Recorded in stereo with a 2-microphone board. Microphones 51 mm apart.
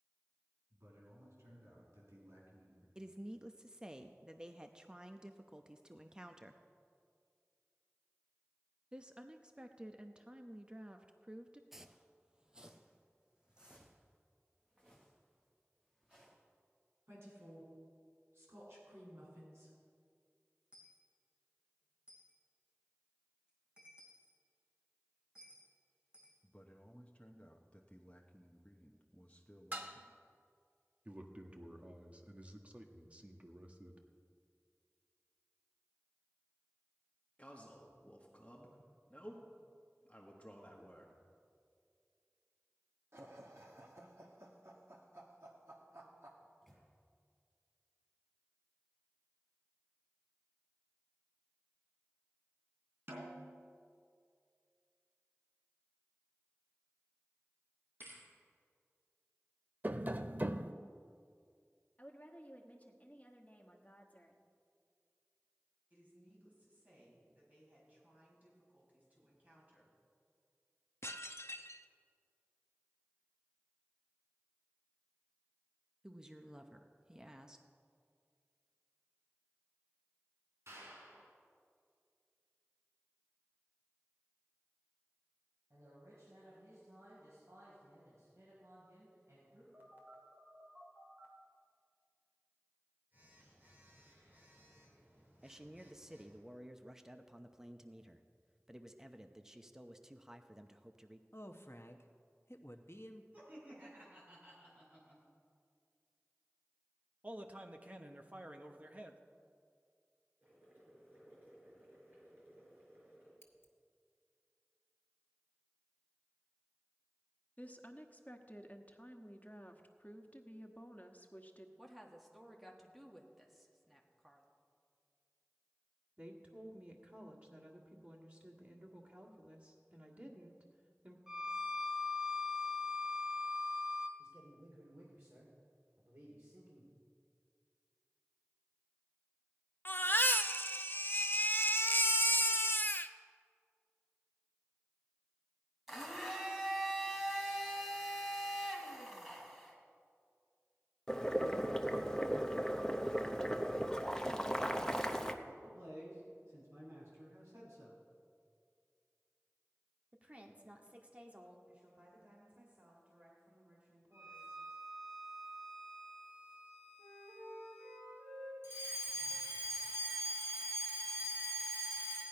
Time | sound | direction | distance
0.7 | a man speaking | 75° right (ahead or behind) | 5.5 m
3.0 | a woman speaking | 20° right (ahead or behind) | 0.6 m
8.9 | a woman speaking | 20° right (ahead or behind) | 0.7 m
11.7 | footsteps | 5° right (ahead or behind) | 0.8 m
17.1 | a woman speaking | 60° right (ahead or behind) | 6.5 m
20.7 | a dropped coin | 20° right (ahead or behind) | 3 m
26.4 | a man speaking | 25° left (ahead or behind) | 0.9 m
29.7 | dishes clattering | 35° right (ahead or behind) | 1.3 m
31.1 | a man speaking | 30° right (ahead or behind) | 1.2 m
37.4 | a man speaking | 25° left (ahead or behind) | 1.4 m
43.1 | laughter | 65° right (ahead or behind) | 1.4 m
46.4 | a microwave | 5° right (ahead or behind) | 5.5 m
53.1 | a snare drum | 50° right (ahead or behind) | 3.5 m
58.0 | a thud | 50° right (ahead or behind) | 3 m
59.8 | tapping | 35° right (ahead or behind) | 0.5 m
62.0 | a woman speaking | 30° left (ahead or behind) | 1.6 m
65.9 | a woman speaking | 35° right (ahead or behind) | 5 m
71.0 | dishes clattering | 60° left (ahead or behind) | 0.6 m
76.0 | a woman speaking | 15° right (ahead or behind) | 0.8 m
80.7 | a clap | 70° right (ahead or behind) | 5.5 m
85.7 | a man speaking | 80° right | 4.5 m
89.7 | a phone buzzing | 40° right (ahead or behind) | 2.5 m
95.4 | a man speaking | 10° right (ahead or behind) | 0.7 m
101.3 | a man speaking | 55° left (ahead or behind) | 0.8 m
103.3 | laughter | 40° right (ahead or behind) | 5.5 m
107.2 | a man speaking | 30° right (ahead or behind) | 0.9 m
110.4 | boiling | 40° right (ahead or behind) | 5.5 m
113.4 | scissors | 50° left (ahead or behind) | 1.4 m
117.6 | a woman speaking | 35° left (ahead or behind) | 1.1 m
121.8 | a woman speaking | 5° right (ahead or behind) | 1.6 m
126.2 | a woman speaking | 40° right (ahead or behind) | 1.8 m
131.3 | a violin | 10° right (ahead or behind) | 1.1 m
134.2 | a man speaking | 70° right (ahead or behind) | 2.5 m
139.8 | a baby crying | 45° left (ahead or behind) | 0.5 m
145.9 | a blender | 5° right (ahead or behind) | 2 m
151.1 | boiling | 10° left (ahead or behind) | 0.8 m
155.4 | a man speaking | 70° right (ahead or behind) | 5.5 m
160.1 | a woman speaking | 30° right (ahead or behind) | 1.5 m
161.7 | a woman speaking | 30° right (ahead or behind) | 2.0 m
164.1 | a violin | 80° right | 4.5 m
167.0 | a flute | 70° right (ahead or behind) | 5 m
168.6 | a fire alarm | 55° right (ahead or behind) | 6.5 m